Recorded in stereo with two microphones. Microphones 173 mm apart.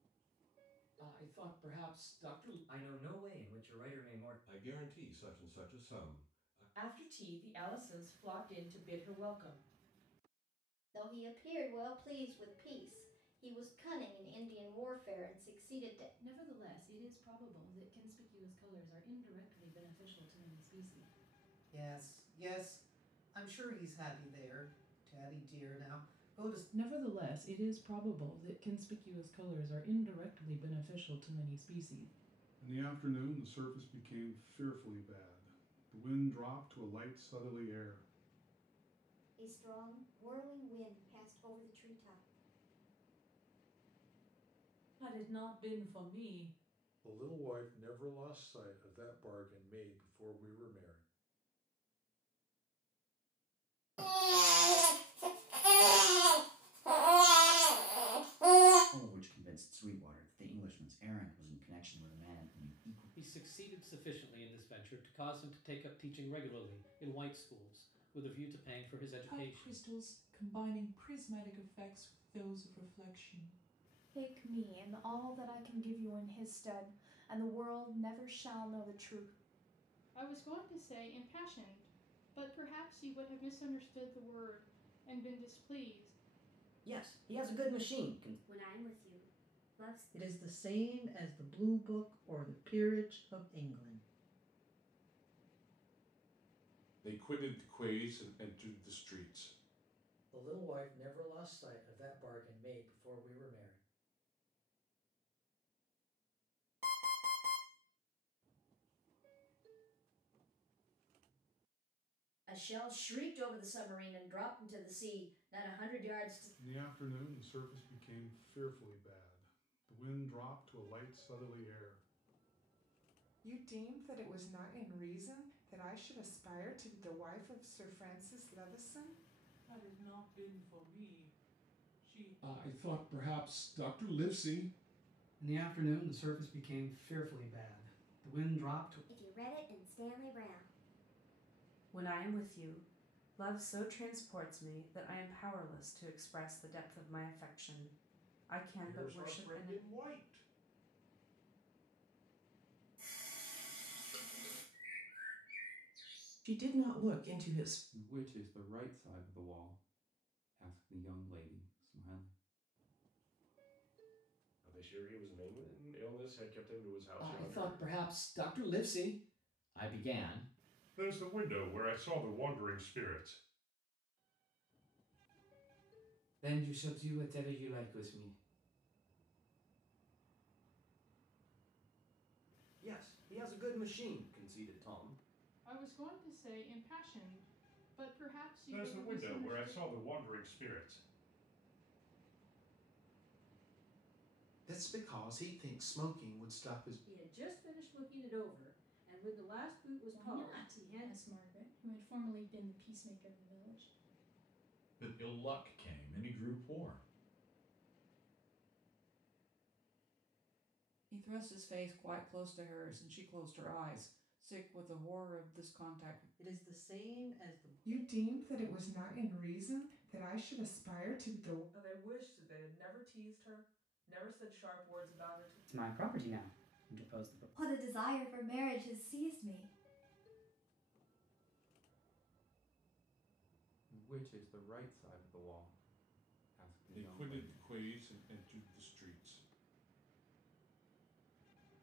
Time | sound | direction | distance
1.0 | a man speaking | 75° right (ahead or behind) | 1.2 m
2.7 | a man speaking | 70° right (ahead or behind) | 1.5 m
4.5 | a man speaking | 90° left | 0.9 m
6.8 | a woman speaking | 45° right (ahead or behind) | 1.2 m
10.9 | a woman speaking | 75° right (ahead or behind) | 1.3 m
16.2 | a woman speaking | 70° right (ahead or behind) | 1.3 m
21.7 | a man speaking | 25° right (ahead or behind) | 1.3 m
26.7 | a woman speaking | 50° right (ahead or behind) | 0.7 m
32.6 | a man speaking | 35° right (ahead or behind) | 0.5 m
39.4 | a woman speaking | 35° right (ahead or behind) | 1.0 m
45.0 | a woman speaking | 30° right (ahead or behind) | 0.9 m
47.0 | a man speaking | 10° right (ahead or behind) | 0.6 m
54.0 | a baby crying | 10° right (ahead or behind) | 0.8 m
58.9 | a man speaking | 45° right (ahead or behind) | 0.7 m
63.2 | a man speaking | 50° left (ahead or behind) | 0.6 m
69.3 | a woman speaking | 20° right (ahead or behind) | 1.3 m
74.2 | a woman speaking | 20° right (ahead or behind) | 0.5 m
80.2 | a woman speaking | 40° left (ahead or behind) | 0.5 m
86.9 | a man speaking | 30° right (ahead or behind) | 0.5 m
88.5 | a woman speaking | 85° right | 1.0 m
90.1 | a woman speaking | 10° right (ahead or behind) | 0.5 m
97.0 | a man speaking | 20° left (ahead or behind) | 0.7 m
100.3 | a man speaking | 45° right (ahead or behind) | 1.0 m
106.8 | an alarm clock | 15° right (ahead or behind) | 0.9 m
112.5 | a woman speaking | 65° right (ahead or behind) | 1.2 m
116.6 | a man speaking | 30° left (ahead or behind) | 0.6 m
123.4 | a woman speaking | 20° right (ahead or behind) | 0.9 m
129.7 | a woman speaking | 70° right (ahead or behind) | 1.3 m
132.4 | a man speaking | 85° right | 1.5 m
135.4 | a man speaking | 20° right (ahead or behind) | 1.3 m
139.1 | a woman speaking | 70° left (ahead or behind) | 0.6 m
141.9 | a woman speaking | 20° left (ahead or behind) | 0.8 m
148.8 | a man speaking | 45° right (ahead or behind) | 1.1 m
153.0 | a running tap | 30° right (ahead or behind) | 0.7 m
154.7 | a bird | 25° left (ahead or behind) | 1.0 m
156.4 | a woman speaking | 70° right (ahead or behind) | 0.6 m
157.9 | a man speaking | 45° right (ahead or behind) | 0.7 m
164.6 | a man speaking | 5° right (ahead or behind) | 1.0 m
167.2 | a man speaking | 55° left (ahead or behind) | 0.8 m
171.0 | a man speaking | 55° right (ahead or behind) | 0.9 m
176.4 | a man speaking | 45° right (ahead or behind) | 0.9 m
182.8 | a man speaking | 20° right (ahead or behind) | 0.9 m
185.7 | a woman speaking | 25° right (ahead or behind) | 1.3 m
188.7 | a man speaking | 35° left (ahead or behind) | 0.8 m
194.7 | a man speaking | 20° right (ahead or behind) | 0.9 m
197.1 | a woman speaking | 80° right | 0.9 m
200.1 | a woman speaking | 85° right | 1.0 m
205.0 | a man speaking | 65° left (ahead or behind) | 0.9 m
211.1 | a woman speaking | 45° right (ahead or behind) | 0.7 m
216.4 | a woman speaking | 15° right (ahead or behind) | 0.9 m
217.8 | a woman speaking | 85° right | 1.5 m
221.7 | a woman speaking | 75° right (ahead or behind) | 1.4 m
225.7 | a man speaking | 75° right (ahead or behind) | 0.5 m
227.6 | a woman speaking | 30° right (ahead or behind) | 1.3 m
233.9 | a man speaking | 10° left (ahead or behind) | 0.7 m
236.9 | a man speaking | 40° right (ahead or behind) | 0.7 m